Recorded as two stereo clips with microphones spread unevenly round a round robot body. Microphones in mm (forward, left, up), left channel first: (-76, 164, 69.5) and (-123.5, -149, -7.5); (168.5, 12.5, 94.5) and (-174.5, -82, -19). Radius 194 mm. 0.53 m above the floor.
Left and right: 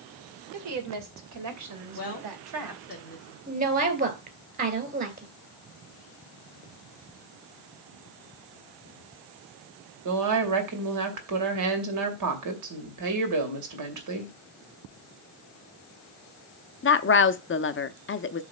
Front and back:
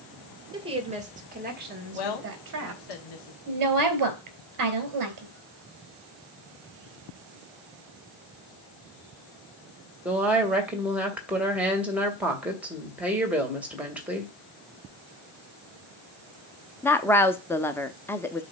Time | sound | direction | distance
0.5 | a woman speaking | 100° right | 2 m
1.9 | a woman speaking | 10° left | 1.7 m
3.5 | a woman speaking | 155° right | 3 m
10.1 | a woman speaking | 85° right | 2 m
16.8 | a woman speaking | 125° left | 0.7 m